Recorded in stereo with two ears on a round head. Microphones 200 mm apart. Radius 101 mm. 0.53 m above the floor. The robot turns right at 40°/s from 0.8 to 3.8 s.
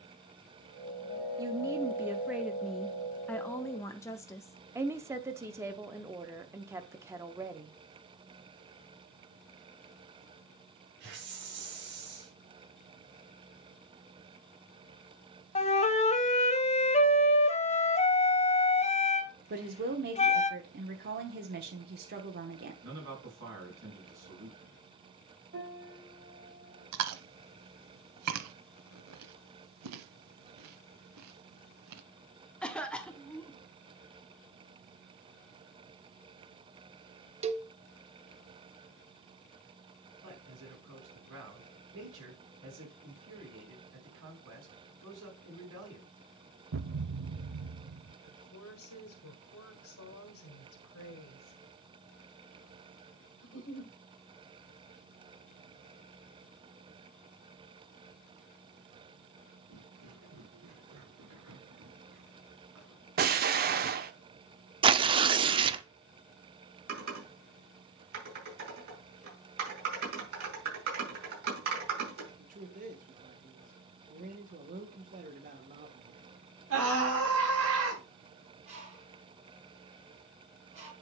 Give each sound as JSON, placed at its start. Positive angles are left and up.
{"t": 1.4, "sound": "a woman speaking", "side_deg": -15, "distance_m": 0.6}
{"t": 4.8, "sound": "a woman speaking", "side_deg": -10, "distance_m": 0.9}
{"t": 11.0, "sound": "a hiss", "side_deg": -50, "distance_m": 5.5}
{"t": 15.6, "sound": "a flute", "side_deg": 30, "distance_m": 0.8}
{"t": 19.5, "sound": "a woman speaking", "side_deg": -50, "distance_m": 1.1}
{"t": 22.8, "sound": "a man speaking", "side_deg": -55, "distance_m": 4.0}
{"t": 25.5, "sound": "a piano", "side_deg": -45, "distance_m": 3.0}
{"t": 26.9, "sound": "chewing", "side_deg": -85, "distance_m": 1.0}
{"t": 32.6, "sound": "a cough", "side_deg": 5, "distance_m": 1.2}
{"t": 37.4, "sound": "a cowbell", "side_deg": -30, "distance_m": 0.5}
{"t": 40.2, "sound": "a man speaking", "side_deg": -60, "distance_m": 6.0}
{"t": 46.7, "sound": "a thud", "side_deg": -60, "distance_m": 0.6}
{"t": 48.2, "sound": "a woman speaking", "side_deg": 65, "distance_m": 2.0}
{"t": 53.4, "sound": "a giggle", "side_deg": 55, "distance_m": 2.0}
{"t": 59.7, "sound": "footsteps", "side_deg": -70, "distance_m": 7.0}
{"t": 63.2, "sound": "an explosion", "side_deg": -45, "distance_m": 0.9}
{"t": 64.8, "sound": "tearing paper", "side_deg": -25, "distance_m": 0.6}
{"t": 66.9, "sound": "typing on a keyboard", "side_deg": -45, "distance_m": 5.0}
{"t": 72.4, "sound": "a man speaking", "side_deg": -40, "distance_m": 1.4}
{"t": 76.7, "sound": "a scream", "side_deg": -65, "distance_m": 4.0}
{"t": 78.6, "sound": "a bird", "side_deg": -30, "distance_m": 2.5}